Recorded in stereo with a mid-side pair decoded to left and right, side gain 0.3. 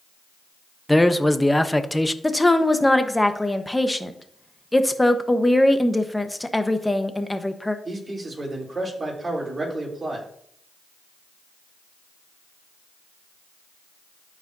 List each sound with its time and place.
0.9 s a man speaking: 10° left, 0.8 m
2.2 s a woman speaking: 15° left, 1.1 m
7.8 s a man speaking: 40° right, 3.5 m